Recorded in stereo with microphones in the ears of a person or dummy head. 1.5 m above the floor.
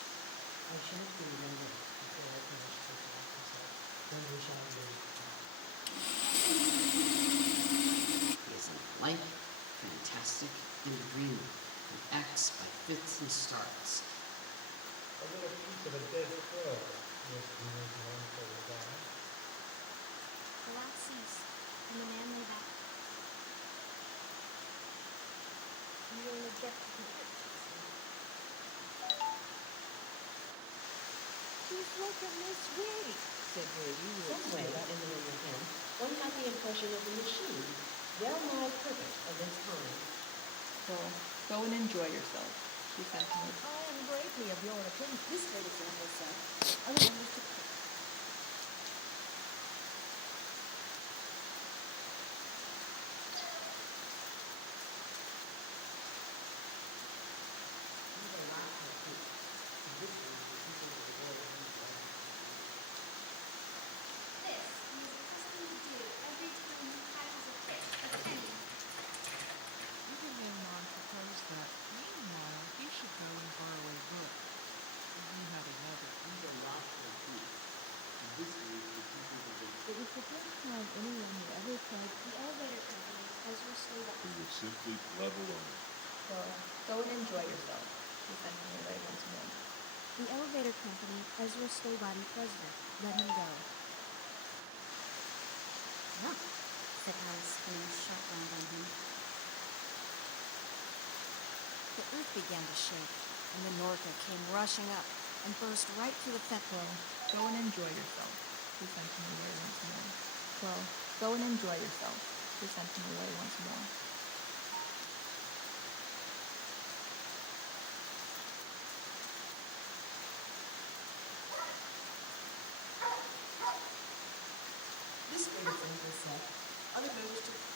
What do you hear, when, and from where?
0.7 s a man speaking: 60° right (ahead or behind), 5.5 m; by 5.5 s 80° right, 7 m
5.9 s sawing: 40° left (ahead or behind), 0.9 m
8.5 s a man speaking: 70° right (ahead or behind), 3 m
15.2 s a man speaking: centre (ahead or behind), 6.5 m
20.7 s a woman speaking: 65° right (ahead or behind), 3 m
26.1 s a woman speaking: 35° right (ahead or behind), 6 m
31.7 s a woman speaking: 10° right (ahead or behind), 1.4 m
34.2 s a woman speaking: 10° right (ahead or behind), 6.5 m
40.9 s a woman speaking: 5° right (ahead or behind), 3 m
43.6 s a woman speaking: 15° left (ahead or behind), 1.8 m
45.3 s a woman speaking: 15° right (ahead or behind), 3 m
46.6 s writing: 40° left (ahead or behind), 0.6 m
53.3 s a cat meowing: 60° right (ahead or behind), 8 m
58.1 s a man speaking: 55° right (ahead or behind), 7 m
64.4 s a woman speaking: 45° right (ahead or behind), 9 m
67.7 s typing on a keyboard: 60° right (ahead or behind), 7.5 m
70.1 s a woman speaking: 70° right (ahead or behind), 0.7 m
76.2 s a man speaking: 65° right (ahead or behind), 3.5 m
79.9 s a woman speaking: 25° right (ahead or behind), 2.5 m
82.2 s a woman speaking: 20° right (ahead or behind), 8.5 m
84.2 s a man speaking: 25° right (ahead or behind), 1.6 m
86.3 s a woman speaking: 15° right (ahead or behind), 7.5 m
90.2 s a woman speaking: 65° left (ahead or behind), 0.5 m
96.2 s a woman speaking: 50° right (ahead or behind), 2.5 m
102.0 s a woman speaking: 75° left (ahead or behind), 0.6 m
106.7 s a woman speaking: 40° right (ahead or behind), 1.1 m
110.6 s a woman speaking: 15° right (ahead or behind), 1.3 m
114.7 s a piano: 70° right (ahead or behind), 2.5 m
121.5 s a dog barking: 60° right (ahead or behind), 3 m
125.3 s a woman speaking: 90° right, 8 m